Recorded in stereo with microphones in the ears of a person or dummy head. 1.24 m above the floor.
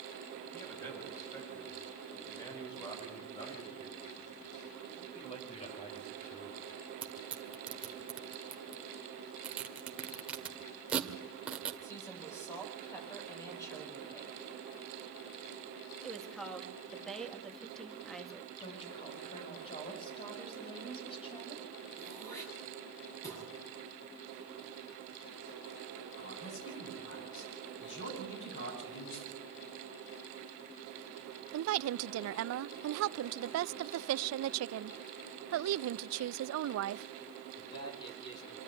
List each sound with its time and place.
0.5 s a man speaking: 15° left (ahead or behind), 8.5 m; by 6.7 s 40° left (ahead or behind), 7.5 m
7.0 s tearing paper: 5° right (ahead or behind), 1.9 m
11.8 s a woman speaking: 15° left (ahead or behind), 4.5 m
16.0 s a woman speaking: centre (ahead or behind), 1.8 m
18.6 s a woman speaking: 30° left (ahead or behind), 6.5 m
22.0 s throat clearing: 20° left (ahead or behind), 7 m
26.2 s a man speaking: 70° left (ahead or behind), 9 m
31.5 s a woman speaking: 80° right, 0.5 m
37.6 s a man speaking: 25° left (ahead or behind), 3.5 m